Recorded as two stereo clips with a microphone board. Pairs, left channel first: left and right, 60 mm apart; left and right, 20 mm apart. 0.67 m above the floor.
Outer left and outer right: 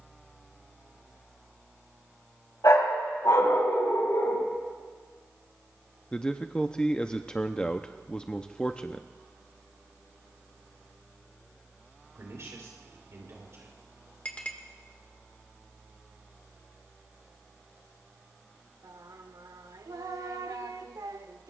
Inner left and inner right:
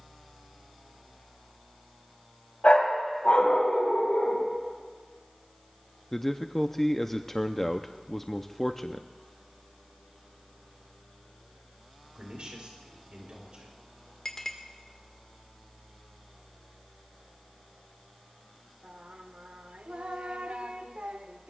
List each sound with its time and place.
2.6 s a dog barking: 75° left (ahead or behind), 1.7 m
6.1 s a man speaking: 15° left (ahead or behind), 0.5 m
12.2 s a woman speaking: 55° right (ahead or behind), 3.5 m
14.2 s a clink: 25° left (ahead or behind), 1.6 m
18.8 s singing: 85° right, 0.8 m